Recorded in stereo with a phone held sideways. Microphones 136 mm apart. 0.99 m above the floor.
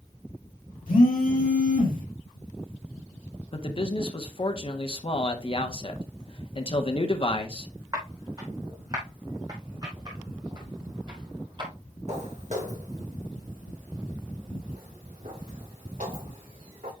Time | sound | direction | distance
0.9 | a phone buzzing | 80° left | 2 m
3.5 | a man speaking | 45° left (ahead or behind) | 0.9 m
7.9 | footsteps | 30° right (ahead or behind) | 3.5 m
12.1 | footsteps | 55° right (ahead or behind) | 2.5 m